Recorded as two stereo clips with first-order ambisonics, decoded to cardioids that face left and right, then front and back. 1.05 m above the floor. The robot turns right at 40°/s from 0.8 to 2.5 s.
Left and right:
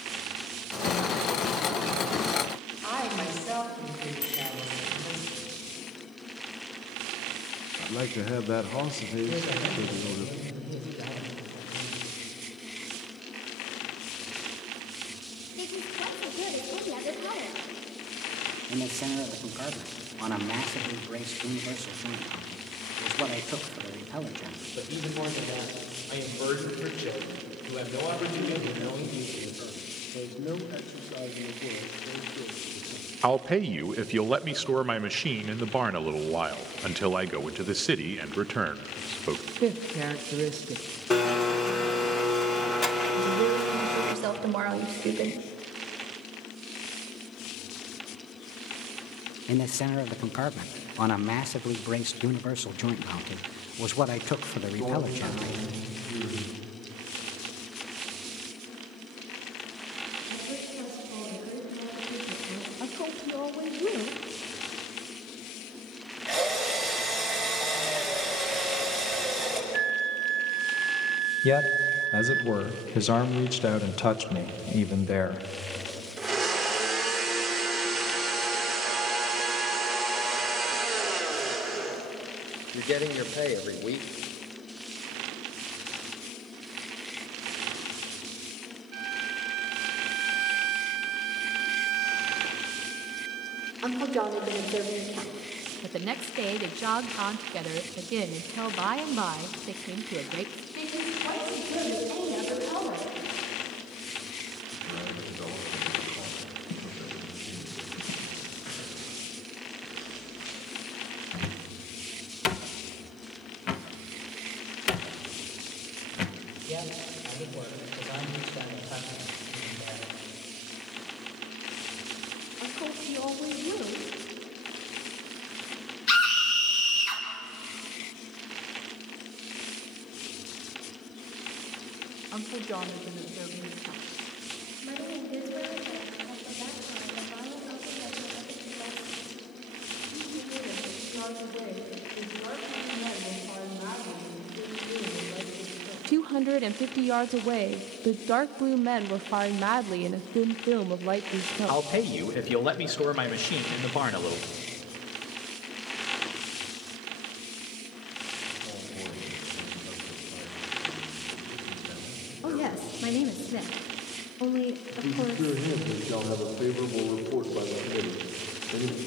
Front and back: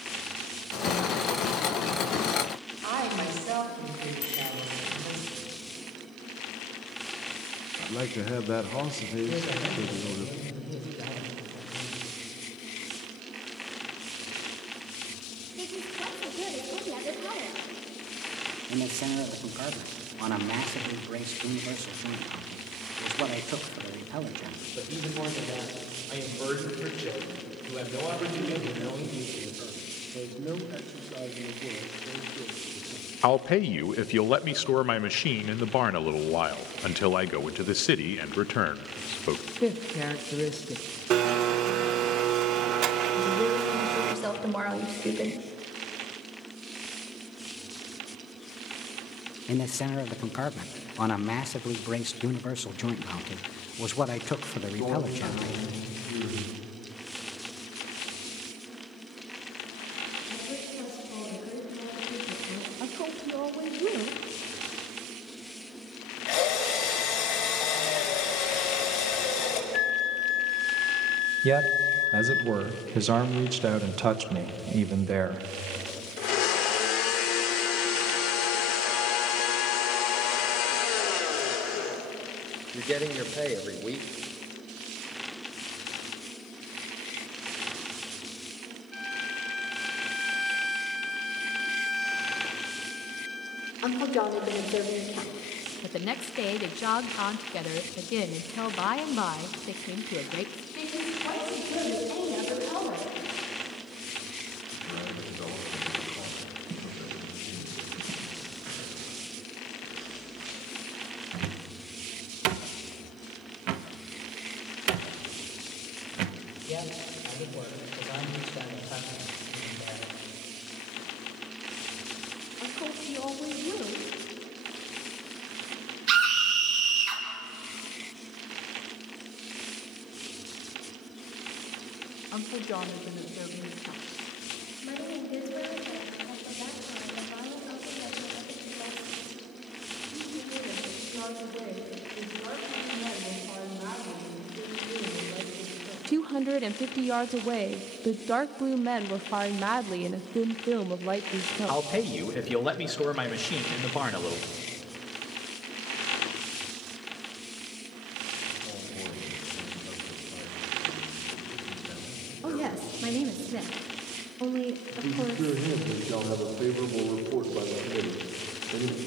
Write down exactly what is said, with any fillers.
I myself can create shadows. I'd like to have that horse of his taken over. In the center of the compartment, on a massively graced universal sign, is what I took for the repellent gem. But even more than that, I am burdened for children who have no opportunity of knowing you. There's no exercise in the world. I'll pay you if you'll let me store my machine in the barn a little while, until I go into the city and return, spoke. Fifth characteristic. You really gonna hurt yourself tomorrow, you stupid. In the center of the compartment, on a massively braced universal joint mounting, was what I took for the repeller generator. I hope you always will. Yet, as it were, his arm reached out and touched me, even there. You're getting your pay every week. Uncle John had been observing the count. But the next day they jogged on together again until by and by they came to a great speed. It is quite as good as any other color. Uncle John has been observing his house. Money and goods were returned at the back time of the final confirmation of the devices. He knew that the stars away, his heart and men will find madly. Two hundred and fifty yards away, the dark blue men were firing madly in a thin film of light blue smoke. I'll pay you if you'll let me store my machine in the barn a little. My name is Smith. Only, of course... If you're him, we shall have a favorable report by the committee. Any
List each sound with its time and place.
2.8 s a woman speaking: 175° right, 2.5 m
4.2 s a bicycle bell: 45° left, 6 m
7.8 s a man speaking: 60° left, 0.6 m
9.3 s a man speaking: 60° left, 4.5 m
15.6 s a woman speaking: 100° left, 2.5 m
18.7 s a man speaking: 170° right, 1.1 m
24.8 s a man speaking: 100° left, 3.5 m
28.2 s a man speaking: 110° left, 1.9 m
33.2 s a man speaking: 15° right, 0.5 m
39.6 s a man speaking: 70° right, 0.7 m
41.1 s a blender: 160° left, 1.0 m
43.1 s a woman speaking: 100° right, 0.9 m
49.5 s a man speaking: 70° left, 0.5 m
54.8 s a man speaking: 15° left, 3.5 m
60.3 s a woman speaking: 50° left, 10 m
62.8 s a woman speaking: 150° left, 0.9 m
66.3 s a drill: 15° left, 6.5 m
69.7 s a flute: 25° right, 2 m
71.4 s a man speaking: 130° left, 0.8 m
76.2 s a blender: straight ahead, 3.5 m
82.7 s a man speaking: 95° left, 1.0 m
88.9 s a violin: 80° right, 0.6 m
93.8 s a woman speaking: 5° right, 3 m
95.8 s a woman speaking: 35° right, 0.7 m
100.8 s a woman speaking: 45° left, 6.5 m
104.7 s a man speaking: 40° left, 4.5 m
106.7 s footsteps: 105° left, 7 m
111.3 s a cupboard door: 145° left, 0.7 m
116.7 s a man speaking: 25° left, 4 m
122.6 s a woman speaking: 65° left, 2.5 m
126.1 s a scream: 130° left, 3.5 m
132.3 s a woman speaking: 10° left, 1.4 m
134.8 s a woman speaking: 10° left, 5.5 m
140.1 s a woman speaking: 120° left, 3.5 m
146.1 s a woman speaking: 110° right, 0.5 m
151.7 s a man speaking: 80° left, 1.3 m
158.6 s a man speaking: 50° left, 4.5 m
162.4 s a woman speaking: 110° left, 1.8 m
164.9 s a man speaking: 135° left, 2 m